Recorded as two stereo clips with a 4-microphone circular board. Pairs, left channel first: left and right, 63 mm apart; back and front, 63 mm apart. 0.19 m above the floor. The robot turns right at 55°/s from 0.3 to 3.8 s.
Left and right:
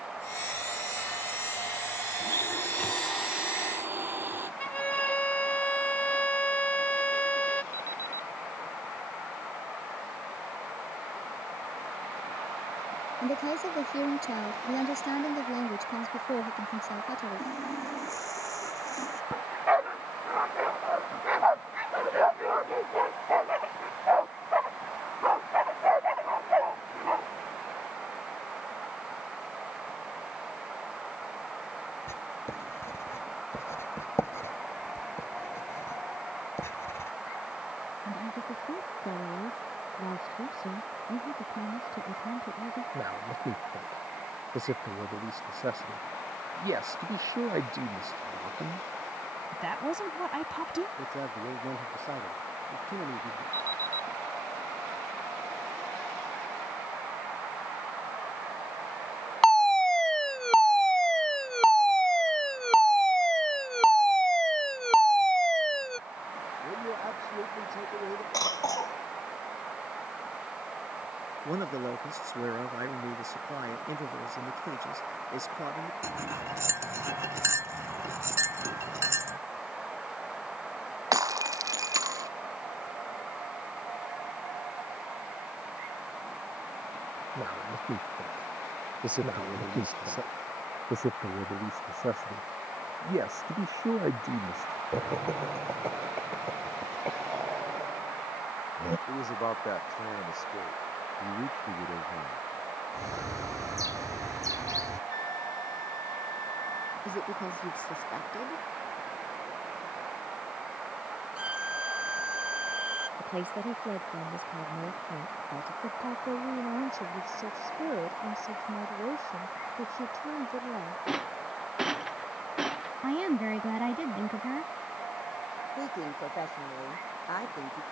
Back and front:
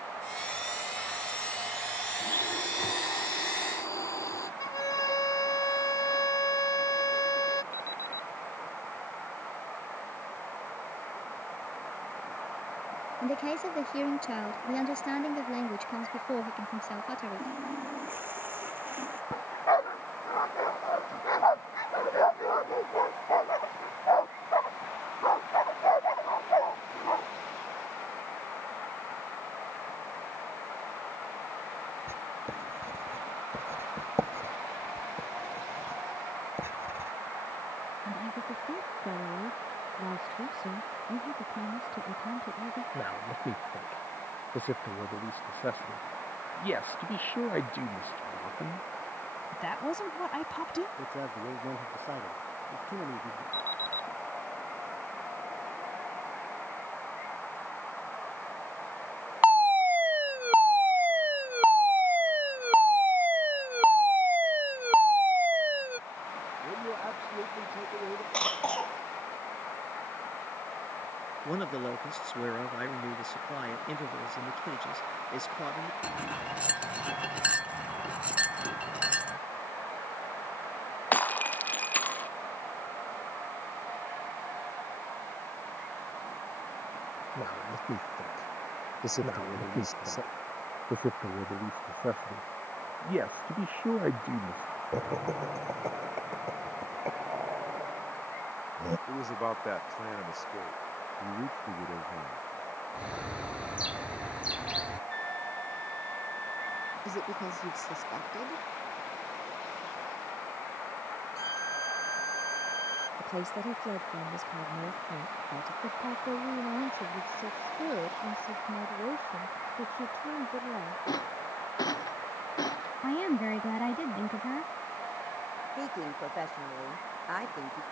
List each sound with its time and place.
2.2 s a blender: 125° left; by 4.5 s 145° right
4.6 s a violin: 155° left
7.7 s an alarm clock: 140° right
13.2 s a woman speaking: 105° left
17.4 s a running tap: 55° left
19.3 s a dog barking: 160° right
32.1 s writing: 45° left
38.0 s a woman speaking: 85° left
42.9 s a man speaking: 120° right
49.5 s a woman speaking: 135° right
51.0 s a man speaking: 50° right
53.5 s an alarm clock: 125° right
59.4 s a fire alarm: 20° left
66.6 s a man speaking: 65° right
68.3 s a cough: 105° left
71.5 s a man speaking: 100° right
76.0 s cutlery clinking: 65° right
81.1 s breaking glass: 115° right
87.3 s a man speaking: 160° right
89.2 s a man speaking: 65° right
94.9 s laughter: 40° right
99.1 s a man speaking: 90° left
101.2 s a man speaking: 15° right
102.9 s a bird: 70° right
105.1 s a flute: 110° left
107.0 s a woman speaking: 160° left
111.4 s a violin: 160° right
113.2 s a woman speaking: 25° right
115.8 s a woman speaking: 55° right
121.1 s a rattle: 175° right
123.0 s a woman speaking: 145° right
125.8 s a woman speaking: 85° left